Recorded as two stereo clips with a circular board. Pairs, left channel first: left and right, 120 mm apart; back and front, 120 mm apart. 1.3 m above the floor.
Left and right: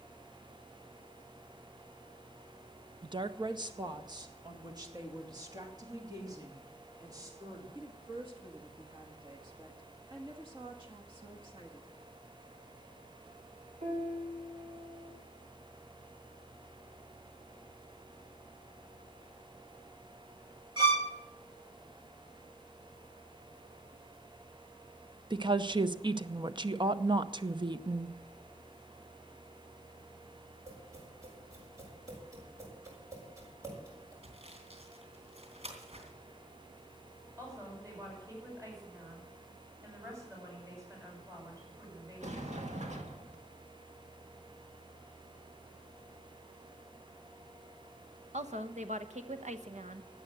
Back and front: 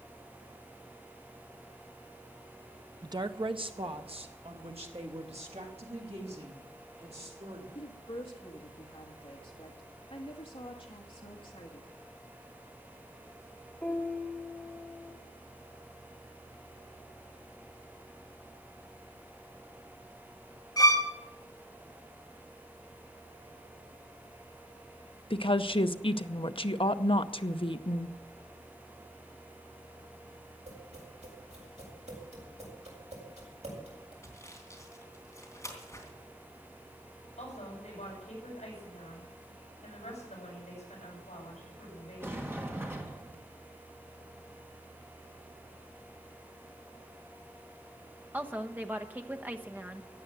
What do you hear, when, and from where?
3.0 s a woman speaking: 50° right, 0.7 m; by 7.7 s 30° right, 5 m
7.8 s a woman speaking: 140° right, 1.8 m
13.8 s a piano: 100° right, 3 m
20.8 s a violin: 130° right, 1.8 m
25.3 s a woman speaking: 140° right, 0.7 m
30.7 s tapping: 25° right, 6.5 m
34.2 s sawing: 115° right, 3 m
37.4 s a woman speaking: 155° right, 8 m
42.2 s a sliding door: 70° right, 2.0 m
48.3 s a woman speaking: 75° right, 1.0 m